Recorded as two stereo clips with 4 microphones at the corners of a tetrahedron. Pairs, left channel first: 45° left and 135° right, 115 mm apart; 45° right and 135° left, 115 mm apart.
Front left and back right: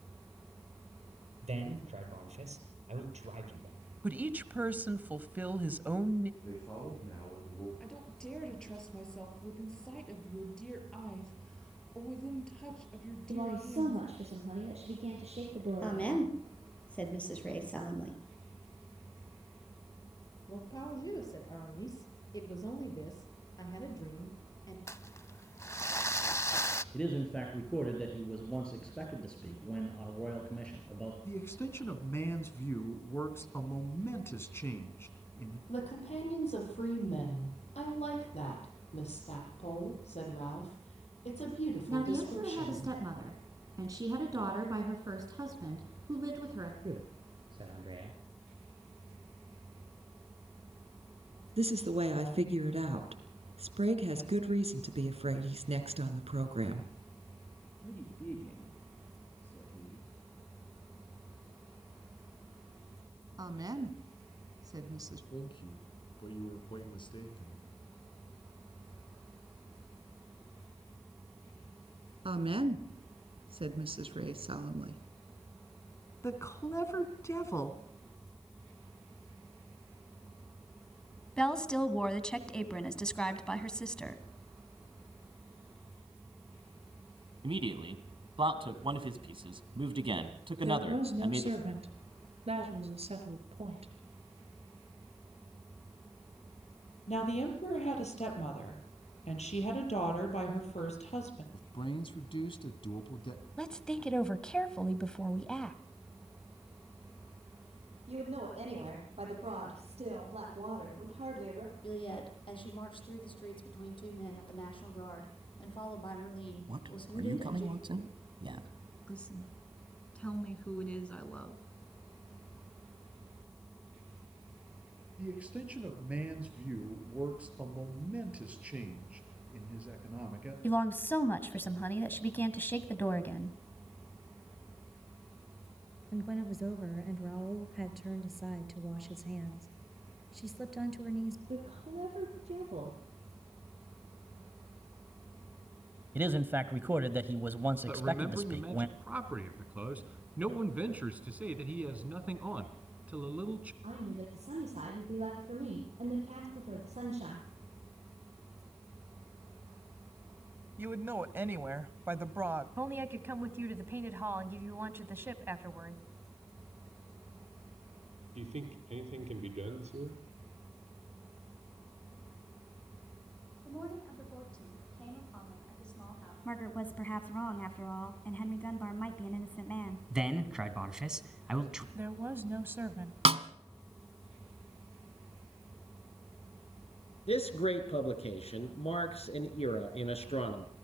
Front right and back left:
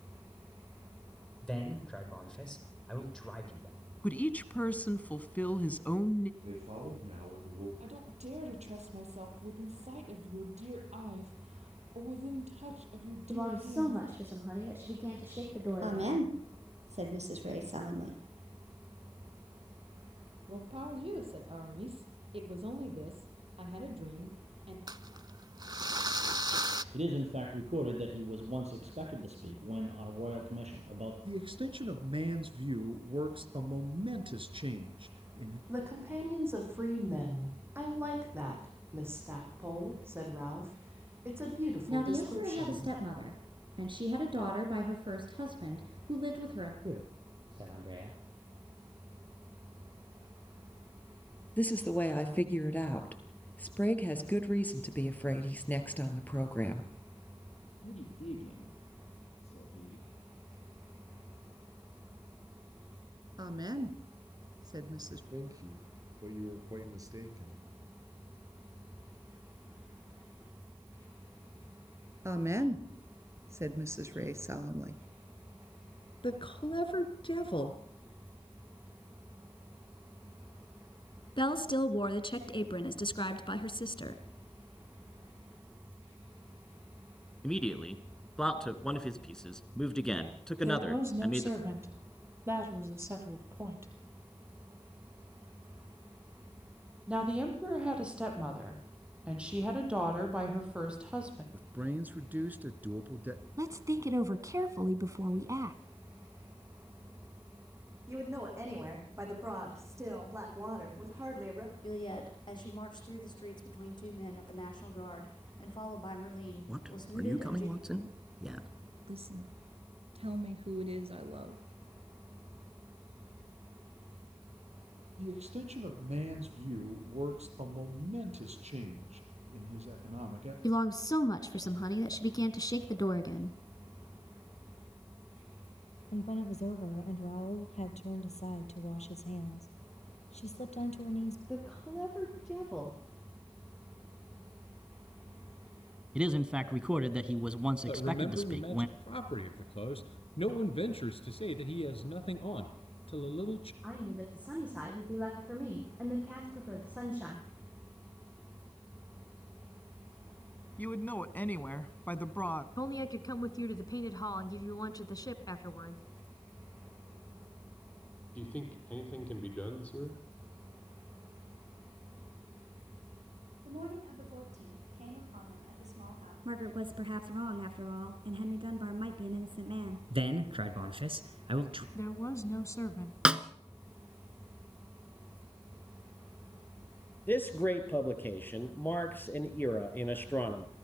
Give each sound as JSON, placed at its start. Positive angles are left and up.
{"t": 1.4, "sound": "a man speaking", "azimuth_deg": -130, "distance_m": 6.5}
{"t": 4.0, "sound": "a woman speaking", "azimuth_deg": -90, "distance_m": 1.2}
{"t": 6.4, "sound": "a man speaking", "azimuth_deg": 115, "distance_m": 10.0}
{"t": 7.8, "sound": "a woman speaking", "azimuth_deg": 130, "distance_m": 5.5}
{"t": 13.3, "sound": "a woman speaking", "azimuth_deg": -155, "distance_m": 5.5}
{"t": 15.8, "sound": "a woman speaking", "azimuth_deg": 125, "distance_m": 6.0}
{"t": 20.5, "sound": "a woman speaking", "azimuth_deg": 100, "distance_m": 5.5}
{"t": 24.9, "sound": "crumpling", "azimuth_deg": 105, "distance_m": 0.6}
{"t": 26.9, "sound": "a man speaking", "azimuth_deg": 125, "distance_m": 4.0}
{"t": 31.2, "sound": "a man speaking", "azimuth_deg": 110, "distance_m": 3.0}
{"t": 35.7, "sound": "a woman speaking", "azimuth_deg": 65, "distance_m": 10.0}
{"t": 41.9, "sound": "a woman speaking", "azimuth_deg": 170, "distance_m": 3.0}
{"t": 46.8, "sound": "a man speaking", "azimuth_deg": 180, "distance_m": 3.5}
{"t": 51.6, "sound": "a woman speaking", "azimuth_deg": -120, "distance_m": 3.5}
{"t": 57.8, "sound": "a man speaking", "azimuth_deg": -25, "distance_m": 5.0}
{"t": 63.4, "sound": "a woman speaking", "azimuth_deg": 180, "distance_m": 2.0}
{"t": 65.3, "sound": "a man speaking", "azimuth_deg": 80, "distance_m": 3.5}
{"t": 72.2, "sound": "a woman speaking", "azimuth_deg": -160, "distance_m": 2.5}
{"t": 76.2, "sound": "a woman speaking", "azimuth_deg": -15, "distance_m": 2.5}
{"t": 81.4, "sound": "a woman speaking", "azimuth_deg": -35, "distance_m": 2.0}
{"t": 87.4, "sound": "a man speaking", "azimuth_deg": -125, "distance_m": 2.0}
{"t": 90.6, "sound": "a woman speaking", "azimuth_deg": -155, "distance_m": 4.5}
{"t": 97.1, "sound": "a woman speaking", "azimuth_deg": 55, "distance_m": 6.0}
{"t": 101.5, "sound": "a man speaking", "azimuth_deg": 65, "distance_m": 1.8}
{"t": 103.6, "sound": "a woman speaking", "azimuth_deg": 120, "distance_m": 1.2}
{"t": 108.1, "sound": "a woman speaking", "azimuth_deg": -160, "distance_m": 9.0}
{"t": 111.8, "sound": "a woman speaking", "azimuth_deg": 5, "distance_m": 7.5}
{"t": 116.7, "sound": "a man speaking", "azimuth_deg": -140, "distance_m": 2.0}
{"t": 119.1, "sound": "a woman speaking", "azimuth_deg": 125, "distance_m": 2.5}
{"t": 125.2, "sound": "a man speaking", "azimuth_deg": 150, "distance_m": 4.5}
{"t": 130.6, "sound": "a woman speaking", "azimuth_deg": -15, "distance_m": 1.6}
{"t": 136.1, "sound": "a woman speaking", "azimuth_deg": -45, "distance_m": 3.5}
{"t": 141.5, "sound": "a woman speaking", "azimuth_deg": -135, "distance_m": 4.0}
{"t": 146.2, "sound": "a man speaking", "azimuth_deg": -160, "distance_m": 1.0}
{"t": 147.9, "sound": "a man speaking", "azimuth_deg": -60, "distance_m": 3.0}
{"t": 153.8, "sound": "a woman speaking", "azimuth_deg": -145, "distance_m": 6.5}
{"t": 160.8, "sound": "a woman speaking", "azimuth_deg": -95, "distance_m": 1.1}
{"t": 162.8, "sound": "a woman speaking", "azimuth_deg": -75, "distance_m": 1.5}
{"t": 168.3, "sound": "a man speaking", "azimuth_deg": -120, "distance_m": 5.5}
{"t": 173.7, "sound": "a woman speaking", "azimuth_deg": 125, "distance_m": 10.0}
{"t": 176.4, "sound": "a woman speaking", "azimuth_deg": 115, "distance_m": 1.5}
{"t": 180.1, "sound": "a man speaking", "azimuth_deg": 145, "distance_m": 2.5}
{"t": 181.9, "sound": "a woman speaking", "azimuth_deg": -80, "distance_m": 1.4}
{"t": 183.2, "sound": "a snare drum", "azimuth_deg": -145, "distance_m": 0.9}
{"t": 187.3, "sound": "a man speaking", "azimuth_deg": 30, "distance_m": 3.0}